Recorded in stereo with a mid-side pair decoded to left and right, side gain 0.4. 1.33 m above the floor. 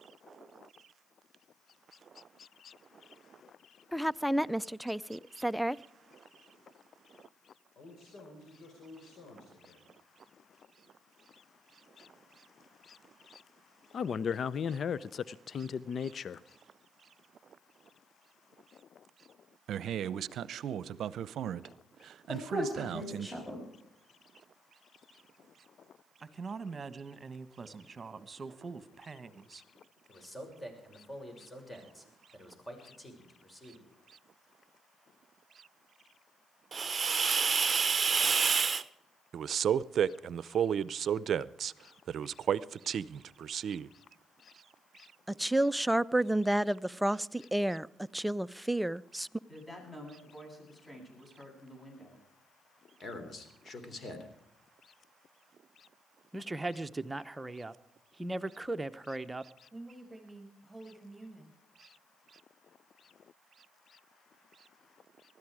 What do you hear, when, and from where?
3.9 s a woman speaking: straight ahead, 0.5 m
7.8 s a man speaking: 65° left, 5 m
13.9 s a man speaking: 50° left, 0.5 m
19.7 s a man speaking: 70° right, 0.7 m
22.3 s a woman speaking: 15° left, 6.5 m
26.2 s a woman speaking: 35° right, 1.5 m
30.1 s a man speaking: 20° left, 6.5 m
36.7 s a hiss: 40° right, 0.8 m
39.3 s a man speaking: 60° right, 0.6 m
45.3 s a woman speaking: 10° right, 0.5 m
49.5 s a woman speaking: 20° left, 10 m
53.0 s a man speaking: 45° left, 3.5 m
56.3 s a man speaking: 20° right, 1.0 m
59.7 s a woman speaking: 20° right, 7 m